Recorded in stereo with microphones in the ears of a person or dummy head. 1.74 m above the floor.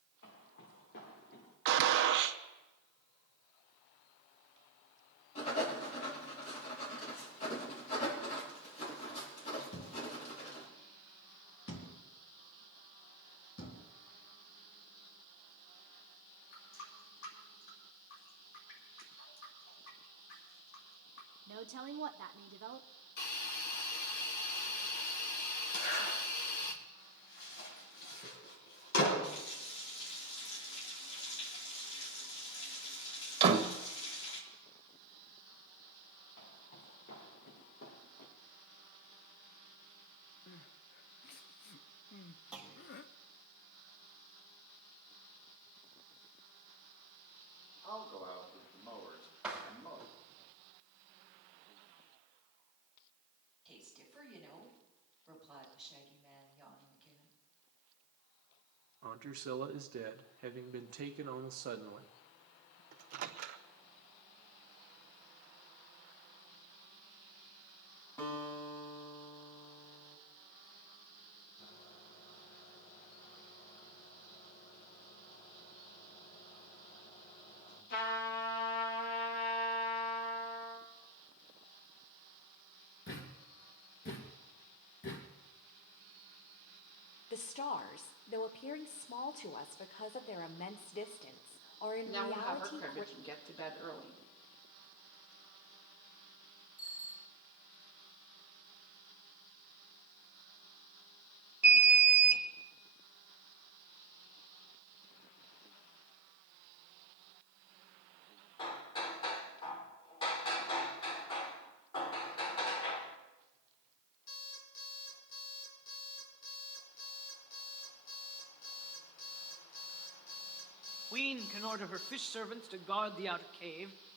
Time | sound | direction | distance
0.2 | footsteps | 70° left (ahead or behind) | 5.5 m
1.6 | a gunshot | 70° right (ahead or behind) | 1.1 m
5.3 | writing | 40° left (ahead or behind) | 4.5 m
9.7 | a thud | 65° left (ahead or behind) | 3.5 m
16.5 | a running tap | 75° left (ahead or behind) | 4.5 m
21.5 | a woman speaking | 65° right (ahead or behind) | 0.6 m
23.2 | a hiss | 65° left (ahead or behind) | 1.9 m
25.7 | a zipper | 65° left (ahead or behind) | 6 m
29.2 | a running tap | 75° left (ahead or behind) | 3 m
33.4 | a door slam | 35° right (ahead or behind) | 1.5 m
36.4 | footsteps | 60° left (ahead or behind) | 5.5 m
40.5 | crying | 50° left (ahead or behind) | 0.6 m
42.5 | a clunk | 5° right (ahead or behind) | 2.5 m
47.8 | a man speaking | 25° left (ahead or behind) | 6 m
49.4 | a door slam | 5° right (ahead or behind) | 5 m
53.6 | a woman speaking | 5° right (ahead or behind) | 4.5 m
59.0 | a man speaking | 50° right (ahead or behind) | 0.6 m
62.9 | a microwave | 45° right (ahead or behind) | 0.7 m
68.2 | a guitar | 20° left (ahead or behind) | 4 m
71.6 | a microwave | 55° left (ahead or behind) | 4.5 m
77.9 | a trumpet | 55° left (ahead or behind) | 2 m
83.1 | a thud | 50° left (ahead or behind) | 2.5 m
87.3 | a woman speaking | 40° left (ahead or behind) | 0.7 m
92.0 | a woman speaking | 30° left (ahead or behind) | 3 m
96.8 | a bicycle bell | 20° left (ahead or behind) | 6.5 m
101.6 | an alarm | 10° right (ahead or behind) | 2.0 m
108.6 | hammering | 30° left (ahead or behind) | 1.9 m
114.3 | an alarm clock | 60° left (ahead or behind) | 4.5 m
121.1 | a man speaking | centre (ahead or behind) | 0.6 m